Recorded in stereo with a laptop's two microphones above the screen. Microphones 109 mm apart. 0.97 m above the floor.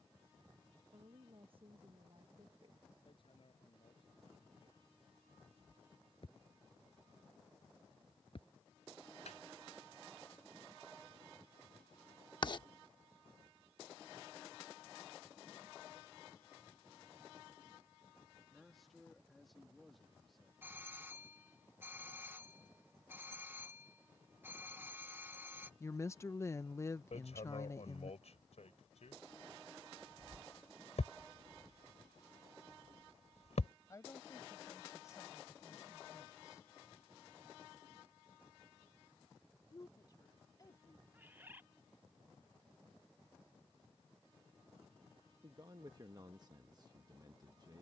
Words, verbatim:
Early Lessons in the Life of Faith by Tamara Penrose. Master as he was, he said. Your Mister Lin lived the in China in mulch, take two. I don't think the face should suffer because he drinks. Jupiter everywhere. Be gone with your nonsense, you demented jade.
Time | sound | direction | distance
0.9 | a woman speaking | 55° right (ahead or behind) | ?
3.1 | hammering | 50° left (ahead or behind) | ?
9.3 | a snare drum | 80° left | ?
12.4 | writing | 45° left (ahead or behind) | ?
18.5 | a man speaking | centre (ahead or behind) | ?
20.6 | a doorbell | 20° right (ahead or behind) | ?
25.8 | a woman speaking | 25° left (ahead or behind) | ?
27.1 | hammering | 80° left | ?
33.9 | a woman speaking | 30° left (ahead or behind) | ?
39.7 | a woman speaking | 35° left (ahead or behind) | ?
41.1 | a bird | 20° right (ahead or behind) | ?
45.4 | a man speaking | 35° right (ahead or behind) | ?